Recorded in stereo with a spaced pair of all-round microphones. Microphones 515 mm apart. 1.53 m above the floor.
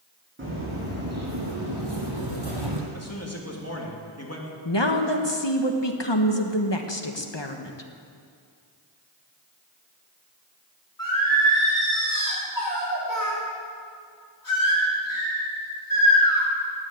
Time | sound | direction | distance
0.4 | footsteps | 25° right (ahead or behind) | 5 m
2.9 | a man speaking | 30° left (ahead or behind) | 3 m
4.7 | a woman speaking | 55° left (ahead or behind) | 1.4 m
11.0 | singing | 40° left (ahead or behind) | 4 m